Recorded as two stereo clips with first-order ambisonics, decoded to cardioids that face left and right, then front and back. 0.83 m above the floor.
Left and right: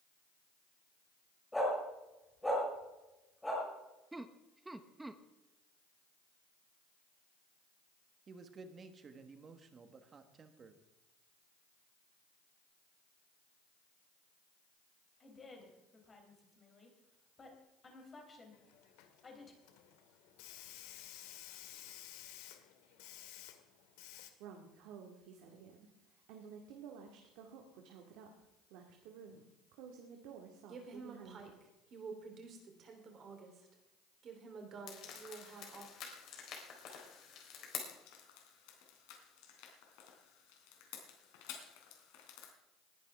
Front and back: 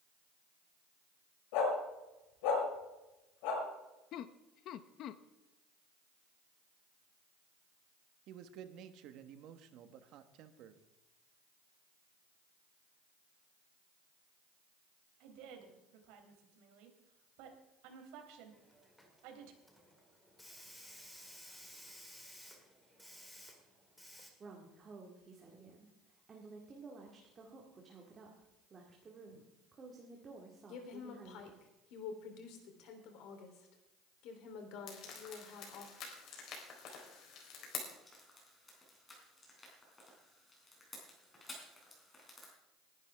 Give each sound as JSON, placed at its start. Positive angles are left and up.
{"t": 1.5, "sound": "a dog barking", "azimuth_deg": 5, "distance_m": 6.5}
{"t": 4.1, "sound": "laughter", "azimuth_deg": -10, "distance_m": 0.7}
{"t": 8.3, "sound": "a man speaking", "azimuth_deg": -150, "distance_m": 1.2}
{"t": 15.2, "sound": "a woman speaking", "azimuth_deg": 165, "distance_m": 3.5}
{"t": 18.5, "sound": "a hiss", "azimuth_deg": 85, "distance_m": 1.9}
{"t": 24.4, "sound": "a woman speaking", "azimuth_deg": -110, "distance_m": 2.0}
{"t": 30.7, "sound": "a woman speaking", "azimuth_deg": -30, "distance_m": 3.0}
{"t": 34.9, "sound": "frying", "azimuth_deg": 45, "distance_m": 4.0}
{"t": 37.9, "sound": "frying", "azimuth_deg": 75, "distance_m": 4.0}